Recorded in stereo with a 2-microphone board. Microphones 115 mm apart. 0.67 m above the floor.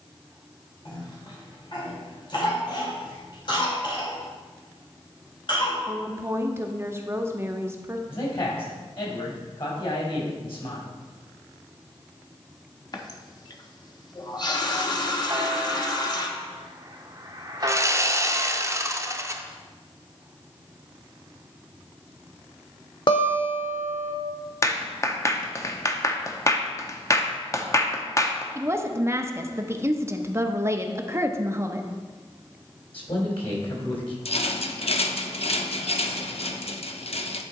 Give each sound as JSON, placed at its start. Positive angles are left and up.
{"t": 0.8, "sound": "a cough", "side_deg": 45, "distance_m": 2.5}
{"t": 5.8, "sound": "a woman speaking", "side_deg": -25, "distance_m": 0.7}
{"t": 8.1, "sound": "a man speaking", "side_deg": 55, "distance_m": 3.5}
{"t": 12.9, "sound": "a running tap", "side_deg": 40, "distance_m": 0.8}
{"t": 15.3, "sound": "a buzzer", "side_deg": -35, "distance_m": 1.0}
{"t": 17.7, "sound": "sawing", "side_deg": -25, "distance_m": 0.5}
{"t": 23.1, "sound": "a guitar", "side_deg": 45, "distance_m": 1.1}
{"t": 24.6, "sound": "a clap", "side_deg": 30, "distance_m": 0.7}
{"t": 28.6, "sound": "a woman speaking", "side_deg": -25, "distance_m": 0.6}
{"t": 32.9, "sound": "a man speaking", "side_deg": 55, "distance_m": 2.5}
{"t": 34.2, "sound": "a rattle", "side_deg": 70, "distance_m": 0.6}